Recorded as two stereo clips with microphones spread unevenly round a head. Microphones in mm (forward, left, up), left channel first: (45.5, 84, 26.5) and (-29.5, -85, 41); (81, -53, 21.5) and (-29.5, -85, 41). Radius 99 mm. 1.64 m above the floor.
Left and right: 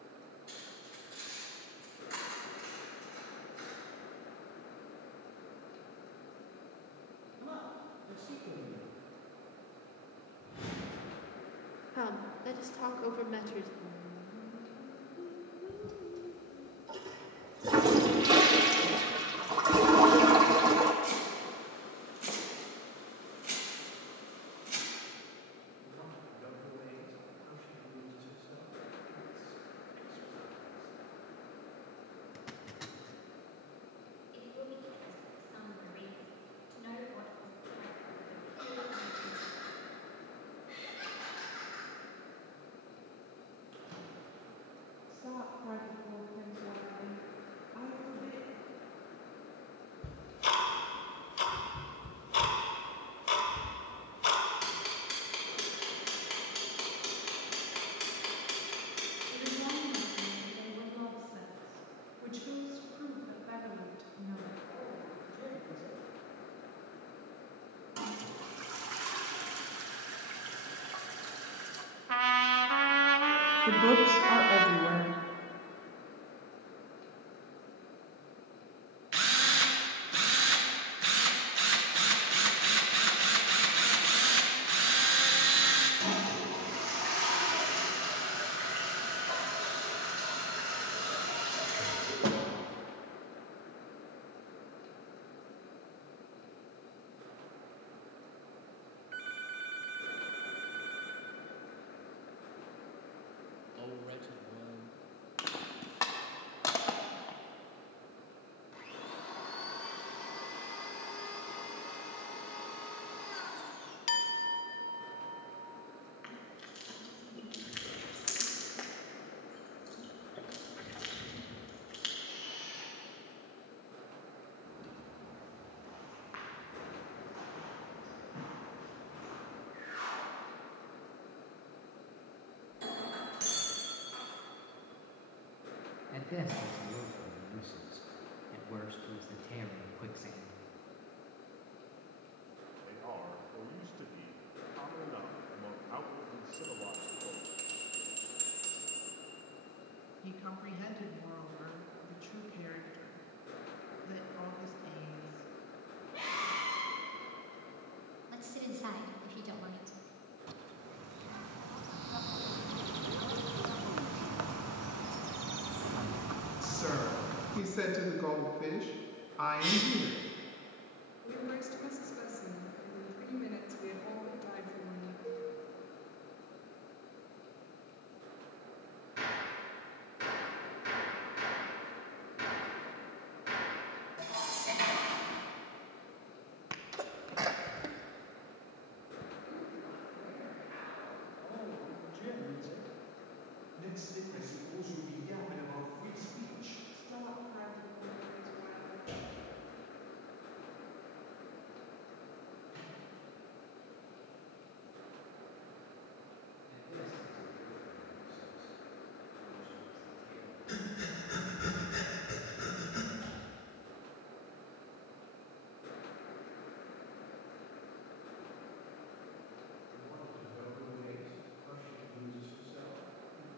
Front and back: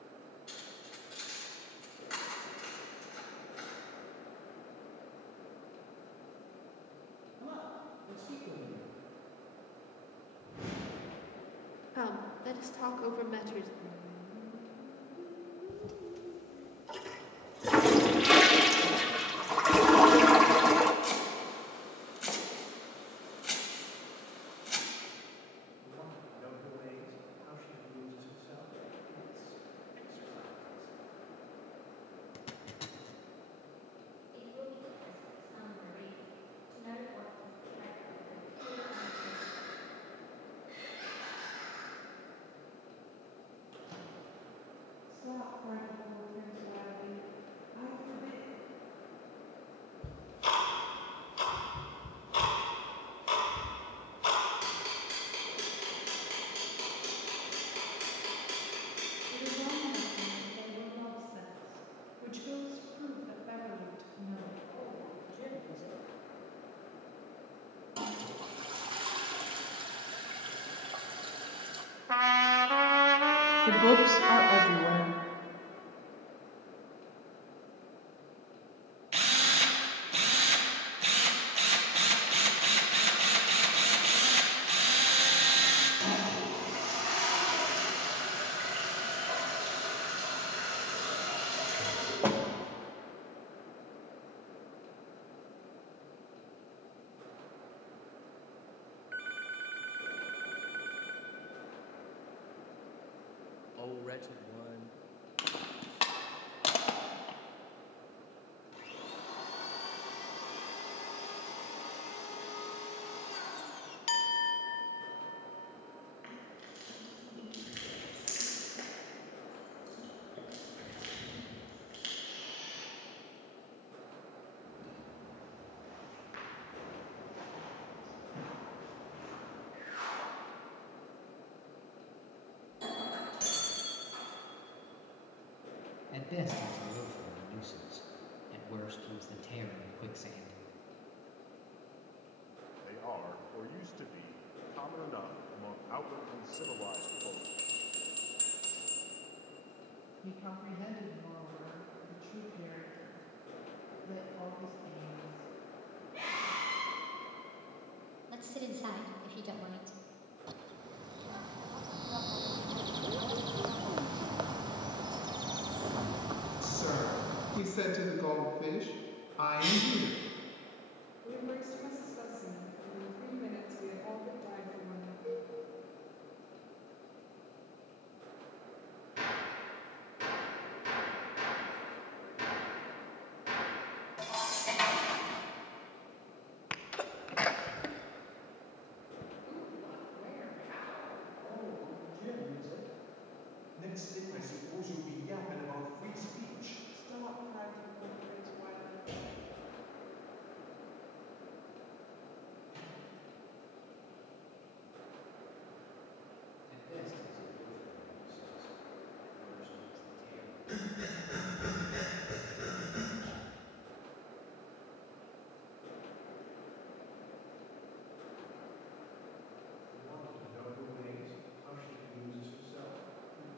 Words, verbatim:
Come, let us talk over matters. Stop, cried the poor prince wildly. I forbid. It is well enough here that they were locksmiths, which goes to prove that Beverly took an oath. Oh, did, does it? The books are everywhere. Oh, wretched one. At best, he's a loafer and a nuisance. At worst, he was the tearing quicksand. They are, or used to be, common enough among outwardly civilized folk. He comprehended, moreover, the true character, lit all his aims. Let's sit inside, if you don't mind. Sir, he said to the goldfish, I am here. We embraced Missus Besson, and in three minutes we had all but died for one another. Who, what, where, how? Oh, gin, is it? Next thing I suppose you'll be yapping about free speech. Stop, cried the poor prince wildly. At best, he's a loafer and a nuisance. At worst, he was the tearing. You want to know the ways, how she abuses herself?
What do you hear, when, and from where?
0.5 s cutlery clinking: 70° right, 5 m
7.4 s a man speaking: 145° right, 2 m
10.4 s a whoosh: 130° left, 4 m
11.9 s a woman speaking: 15° left, 0.9 m
13.8 s singing: 160° left, 1.3 m
15.7 s a toilet flushing: 105° right, 0.5 m
21.0 s chopping: 80° right, 2 m
25.8 s a man speaking: 100° right, 3.5 m
32.4 s a zipper: 25° right, 0.7 m
34.3 s a woman speaking: 125° left, 3.5 m
38.6 s laughter: 160° left, 2.5 m
43.7 s a drawer: 120° right, 3 m
45.1 s a woman speaking: 160° left, 1.7 m
50.0 s ticking: 50° left, 1.5 m
54.6 s ticking: 155° left, 3 m
59.3 s a woman speaking: 150° right, 1.6 m
64.7 s a woman speaking: 35° right, 1.8 m
68.0 s a toilet flushing: 115° right, 1.0 m
72.1 s a trumpet: 100° right, 0.9 m
73.7 s a woman speaking: 40° right, 1.1 m
79.1 s a drill: 140° right, 1.1 m
86.0 s a toilet flushing: 150° right, 3 m
92.2 s a door slam: 100° right, 1.1 m
99.1 s a phone ringing: 115° right, 0.7 m
103.8 s a man speaking: 50° right, 0.8 m
105.4 s crushing: 10° right, 0.7 m
108.7 s a blender: 20° right, 1.3 m
114.1 s a clink: 30° left, 0.6 m
116.2 s crushing: 155° left, 1.5 m
122.2 s a camera shutter: 175° left, 5 m
124.7 s footsteps: 155° left, 3 m; by 129.6 s straight behind, 5.5 m
129.7 s a whoosh: 155° right, 3.5 m
132.7 s breaking glass: 130° right, 3.5 m
136.1 s a man speaking: 15° right, 1.6 m
142.8 s a man speaking: 45° right, 1.1 m
146.5 s a bell: 120° right, 1.8 m
150.2 s a woman speaking: 90° left, 1.4 m
156.1 s a scream: 140° left, 3 m
158.3 s a woman speaking: 120° right, 1.6 m
160.5 s a bird: 110° right, 0.6 m
166.6 s a woman speaking: 25° right, 2 m
169.6 s a cough: 130° right, 3.5 m
171.2 s a woman speaking: 110° left, 1.7 m
175.2 s a cowbell: straight behind, 4 m
179.2 s a gunshot: 155° right, 4.5 m
184.2 s dishes clattering: 75° right, 1.5 m
186.7 s a sneeze: 70° right, 0.5 m
189.4 s a woman speaking: 90° right, 5 m
191.4 s a woman speaking: 125° left, 1.9 m
193.8 s a man speaking: 100° right, 5.5 m
196.9 s a woman speaking: 115° right, 3 m
199.1 s a door slam: 170° right, 3.5 m
202.7 s a microwave: 140° right, 5 m
206.7 s a man speaking: 105° right, 5.5 m
210.7 s breathing: 110° left, 1.8 m
213.2 s a door slam: 155° left, 5 m
219.9 s a man speaking: 85° right, 4.5 m